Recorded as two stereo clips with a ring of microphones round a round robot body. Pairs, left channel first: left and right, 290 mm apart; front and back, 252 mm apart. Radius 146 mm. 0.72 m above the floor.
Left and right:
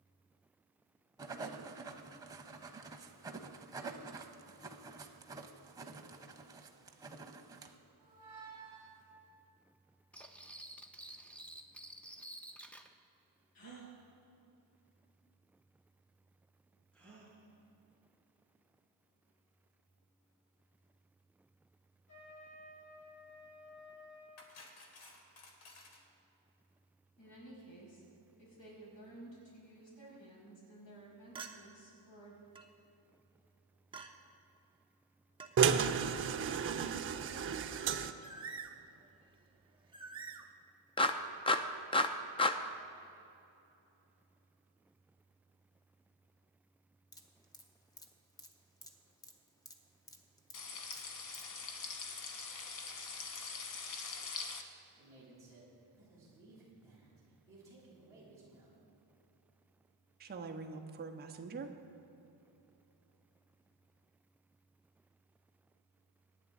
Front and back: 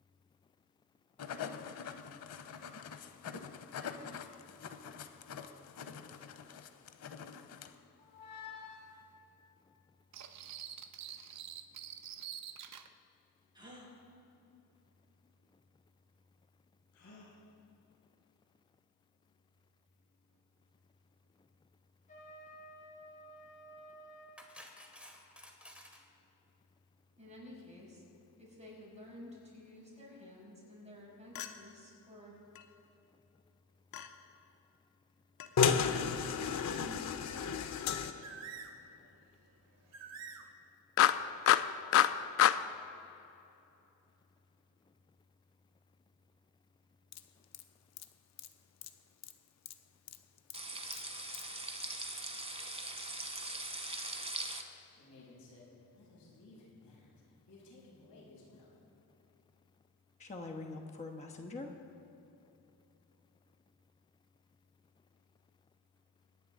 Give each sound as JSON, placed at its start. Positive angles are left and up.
{"t": 1.2, "sound": "writing", "azimuth_deg": -15, "distance_m": 0.8}
{"t": 8.0, "sound": "a squeak", "azimuth_deg": -25, "distance_m": 6.0}
{"t": 10.1, "sound": "cutlery clinking", "azimuth_deg": 175, "distance_m": 0.6}
{"t": 13.6, "sound": "a gasp", "azimuth_deg": 105, "distance_m": 4.0}
{"t": 16.9, "sound": "a gasp", "azimuth_deg": 5, "distance_m": 4.0}
{"t": 22.1, "sound": "a trumpet", "azimuth_deg": 60, "distance_m": 5.5}
{"t": 24.4, "sound": "cutlery clinking", "azimuth_deg": 95, "distance_m": 1.9}
{"t": 27.2, "sound": "a woman speaking", "azimuth_deg": 115, "distance_m": 5.5}
{"t": 31.4, "sound": "a clink", "azimuth_deg": -15, "distance_m": 0.9}
{"t": 35.6, "sound": "a drill", "azimuth_deg": -40, "distance_m": 0.6}
{"t": 38.2, "sound": "a bird", "azimuth_deg": -160, "distance_m": 0.9}
{"t": 41.0, "sound": "a clap", "azimuth_deg": 20, "distance_m": 0.5}
{"t": 47.1, "sound": "dripping", "azimuth_deg": 10, "distance_m": 0.8}
{"t": 50.5, "sound": "frying", "azimuth_deg": 115, "distance_m": 1.3}
{"t": 55.0, "sound": "a man speaking", "azimuth_deg": -10, "distance_m": 5.5}
{"t": 60.2, "sound": "a woman speaking", "azimuth_deg": -50, "distance_m": 1.0}